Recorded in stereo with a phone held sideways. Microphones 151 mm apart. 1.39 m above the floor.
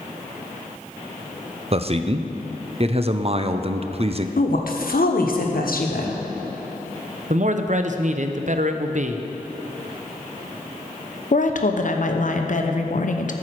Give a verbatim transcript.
Thus eaten, it has a mild and pleasing... Oh, what folly, said Bathsheba. The more the bread is kneaded, the better it will be. Were I told that I might lie in bed every morning and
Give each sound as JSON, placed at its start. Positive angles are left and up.
{"t": 1.7, "sound": "a man speaking", "side_deg": -45, "distance_m": 0.5}
{"t": 4.4, "sound": "a woman speaking", "side_deg": 75, "distance_m": 1.2}
{"t": 7.3, "sound": "a man speaking", "side_deg": -55, "distance_m": 0.6}
{"t": 11.3, "sound": "a woman speaking", "side_deg": 60, "distance_m": 0.8}